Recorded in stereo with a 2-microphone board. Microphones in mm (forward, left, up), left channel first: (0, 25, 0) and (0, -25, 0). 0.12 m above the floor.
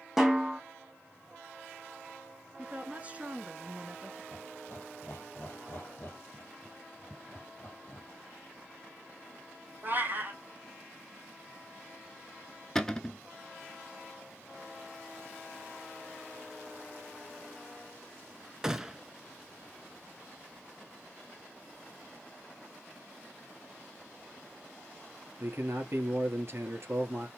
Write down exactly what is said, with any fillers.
He felt much stronger than when it was. We cannot be more than ten or twelve miles.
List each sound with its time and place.
0.2 s a snare drum: 5° right (ahead or behind), 1.2 m
2.6 s a woman speaking: 30° right (ahead or behind), 1.1 m
4.3 s laughter: 40° left (ahead or behind), 2.5 m
9.8 s a cat meowing: 35° right (ahead or behind), 1.2 m
12.8 s a cupboard door: 10° left (ahead or behind), 0.6 m
18.6 s a gunshot: 10° right (ahead or behind), 0.6 m
25.4 s a man speaking: 55° right (ahead or behind), 1.9 m